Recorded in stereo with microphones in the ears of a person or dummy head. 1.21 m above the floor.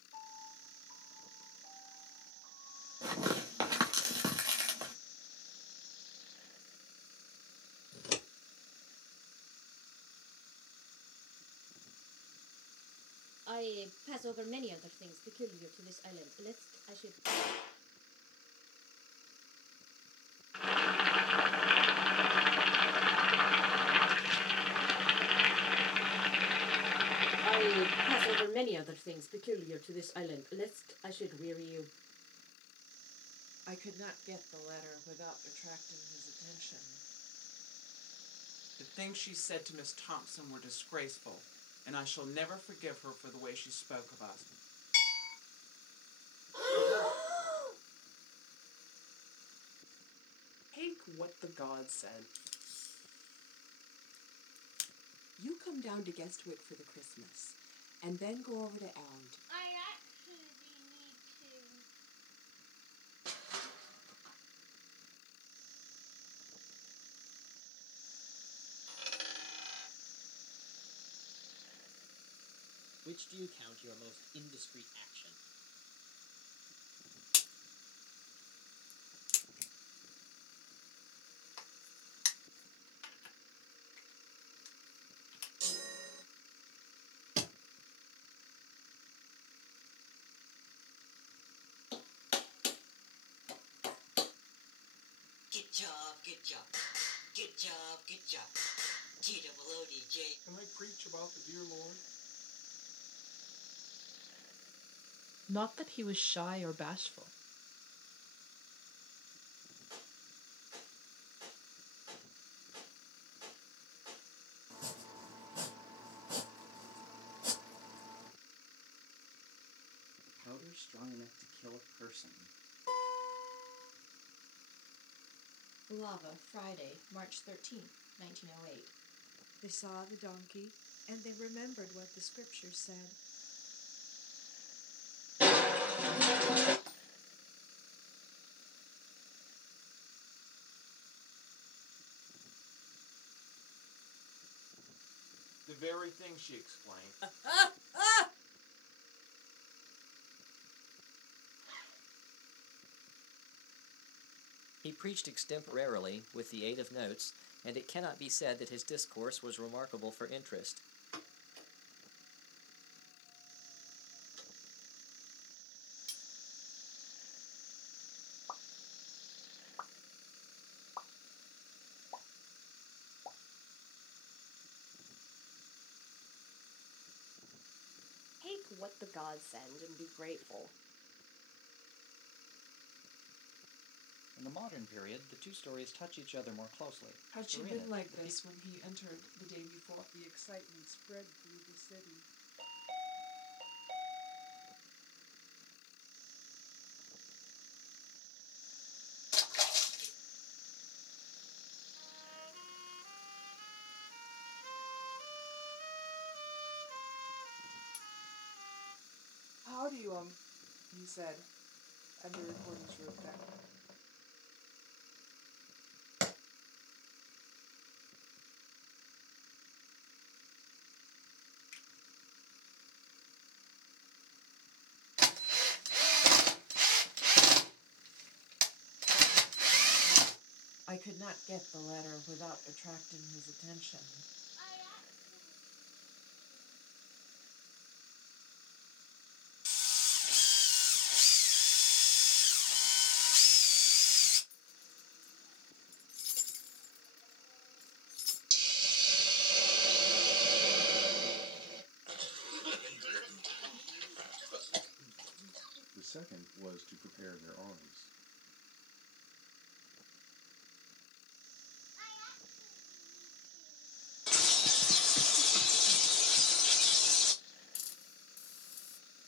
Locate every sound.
0.1 s a piano: 55° left (ahead or behind), 1.9 m
3.0 s tearing paper: 20° right (ahead or behind), 0.7 m
7.9 s scissors: 65° left (ahead or behind), 1.6 m
13.5 s a woman speaking: 50° right (ahead or behind), 1.0 m
17.2 s a gunshot: 45° left (ahead or behind), 0.9 m
20.5 s boiling: 5° right (ahead or behind), 0.6 m
27.4 s a woman speaking: 10° left (ahead or behind), 0.9 m
33.7 s a woman speaking: 45° right (ahead or behind), 0.8 m
38.8 s a woman speaking: 70° left (ahead or behind), 1.5 m
44.9 s a bell: 15° left (ahead or behind), 1.4 m
46.5 s breathing: 15° right (ahead or behind), 0.9 m
50.7 s a woman speaking: 70° left (ahead or behind), 1.0 m
52.4 s tape being pulled: 45° left (ahead or behind), 0.6 m
55.4 s a woman speaking: 55° left (ahead or behind), 1.5 m
59.5 s a child speaking: 55° right (ahead or behind), 0.6 m
63.2 s crushing: 65° right (ahead or behind), 0.6 m
68.9 s a dropped coin: 40° right (ahead or behind), 1.6 m
73.0 s a man speaking: 25° right (ahead or behind), 0.5 m
77.3 s a crack: 70° left (ahead or behind), 0.7 m
81.6 s a crack: 70° left (ahead or behind), 1.6 m
85.6 s a chime: 75° right (ahead or behind), 1.0 m
87.4 s a thud: 50° right (ahead or behind), 1.0 m
91.9 s hammering: 45° left (ahead or behind), 1.1 m
95.5 s singing: 70° left (ahead or behind), 1.5 m
100.5 s a man speaking: 75° left (ahead or behind), 2 m
105.5 s a woman speaking: 10° right (ahead or behind), 0.6 m
109.9 s a gunshot: 20° right (ahead or behind), 0.9 m
114.7 s chopping: 20° right (ahead or behind), 1.2 m
120.3 s a man speaking: 55° right (ahead or behind), 1.2 m
122.9 s a guitar: 45° left (ahead or behind), 2.5 m
125.9 s a woman speaking: 40° left (ahead or behind), 1.6 m
129.6 s a woman speaking: 45° left (ahead or behind), 1.1 m
135.4 s crushing: 15° right (ahead or behind), 1.0 m
136.9 s a dropped coin: 60° right (ahead or behind), 1.1 m
145.7 s a woman speaking: 75° left (ahead or behind), 1.7 m
147.2 s a scream: 55° left (ahead or behind), 0.8 m
151.6 s a zipper: 75° right (ahead or behind), 0.9 m
154.8 s a man speaking: 75° left (ahead or behind), 0.6 m
161.1 s a pop: 75° right (ahead or behind), 1.1 m
166.1 s cutlery clinking: 50° right (ahead or behind), 1.3 m
168.5 s a pop: 30° left (ahead or behind), 0.6 m
178.4 s a woman speaking: centre (ahead or behind), 0.6 m
184.4 s a man speaking: 40° left (ahead or behind), 0.7 m
187.3 s a woman speaking: 65° left (ahead or behind), 1.9 m
190.1 s a woman speaking: 5° left (ahead or behind), 1.1 m
192.6 s a chime: 45° right (ahead or behind), 0.6 m
199.3 s a splash: 20° left (ahead or behind), 1.3 m
201.9 s a trumpet: 45° right (ahead or behind), 2 m
207.9 s cutlery clinking: 25° left (ahead or behind), 0.5 m
209.7 s a woman speaking: 15° right (ahead or behind), 0.8 m
212.3 s a squeak: 70° left (ahead or behind), 0.6 m
216.2 s a clap: 80° right, 1.3 m
221.7 s a finger snap: 90° left, 1.9 m
225.2 s a drill: 55° right (ahead or behind), 1.2 m
230.9 s a woman speaking: 10° left (ahead or behind), 1.0 m
234.6 s a child speaking: 80° left, 1.8 m
239.7 s a drill: 50° left (ahead or behind), 1.6 m
244.5 s keys jangling: 35° left (ahead or behind), 0.8 m
248.5 s a hiss: 30° right (ahead or behind), 0.8 m
252.1 s a cough: 35° right (ahead or behind), 0.8 m
255.9 s a man speaking: 35° right (ahead or behind), 0.8 m
262.0 s a child speaking: 80° right, 1.1 m
264.3 s a bird: 5° left (ahead or behind), 0.7 m
267.8 s a hiss: 85° left, 2 m